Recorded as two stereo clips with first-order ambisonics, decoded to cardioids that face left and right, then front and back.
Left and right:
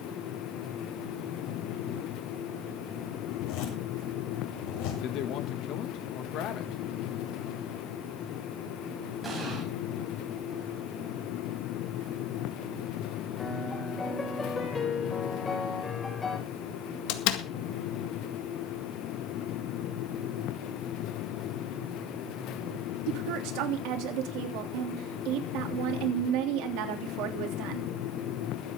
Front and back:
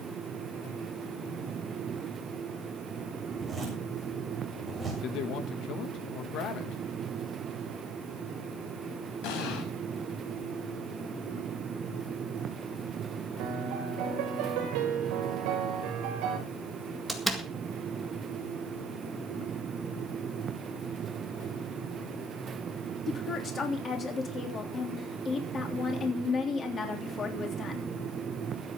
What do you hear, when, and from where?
3.3 s a zipper: 95° left, 7 m
5.0 s a man speaking: 45° left, 2 m
9.2 s an explosion: 10° right, 7.5 m
13.4 s a piano: 165° left, 3.5 m
17.1 s a door slam: 95° left, 1.8 m
23.1 s a woman speaking: 65° right, 3 m